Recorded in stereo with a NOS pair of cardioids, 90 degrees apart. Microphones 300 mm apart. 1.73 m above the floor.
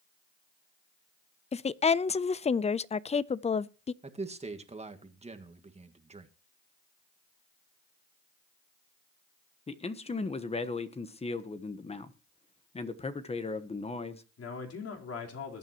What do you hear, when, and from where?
1.5 s a woman speaking: 20° left, 0.6 m
4.0 s a man speaking: 20° right, 1.8 m
9.7 s a man speaking: 20° left, 1.3 m
14.4 s a man speaking: 50° left, 4 m